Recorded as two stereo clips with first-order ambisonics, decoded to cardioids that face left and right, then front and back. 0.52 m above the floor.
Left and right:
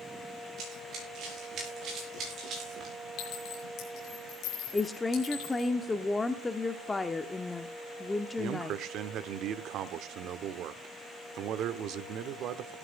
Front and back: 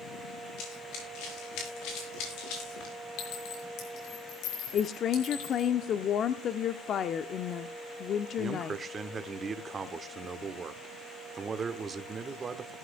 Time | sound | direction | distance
0.6 | running footsteps | 35° right | 8 m
3.2 | a clink | 40° left | 6 m
4.7 | a woman speaking | 20° left | 0.7 m
8.4 | a man speaking | 120° right | 1.1 m